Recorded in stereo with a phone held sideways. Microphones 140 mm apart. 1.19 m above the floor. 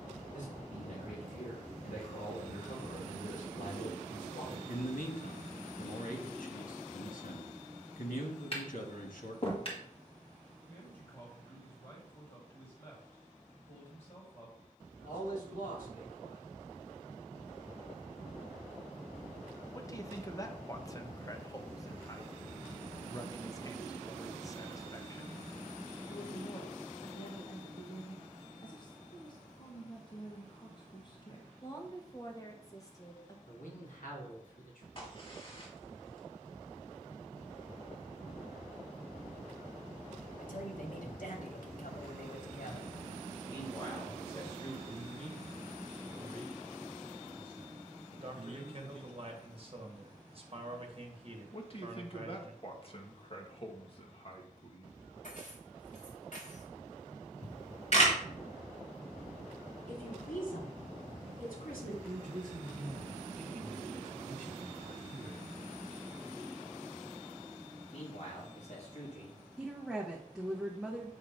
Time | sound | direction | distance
0.3 | a man speaking | 65° left (ahead or behind) | 2.5 m
4.7 | a man speaking | 80° left | 1.5 m
8.5 | tapping | 45° left (ahead or behind) | 1.9 m
10.7 | a man speaking | 25° left (ahead or behind) | 2 m
15.0 | a man speaking | 70° left (ahead or behind) | 3.5 m
19.7 | a man speaking | 25° left (ahead or behind) | 0.9 m
26.1 | a woman speaking | 35° left (ahead or behind) | 0.9 m
31.6 | a woman speaking | 25° left (ahead or behind) | 1.3 m
33.5 | a man speaking | 80° left | 3 m
35.0 | a crack | 40° left (ahead or behind) | 2.5 m
40.4 | a man speaking | 85° left | 1.7 m
43.5 | a man speaking | 40° left (ahead or behind) | 2 m
44.9 | a man speaking | 40° right (ahead or behind) | 1.7 m
48.1 | a man speaking | 45° right (ahead or behind) | 1.4 m
51.5 | a man speaking | 45° left (ahead or behind) | 1.4 m
55.2 | keys jangling | 65° left (ahead or behind) | 1.5 m
57.4 | a camera shutter | 55° left (ahead or behind) | 3.5 m
59.9 | a woman speaking | 85° left | 2.5 m
62.0 | a man speaking | 50° right (ahead or behind) | 1.3 m
67.9 | a man speaking | 50° left (ahead or behind) | 2.5 m
69.6 | a woman speaking | centre (ahead or behind) | 0.9 m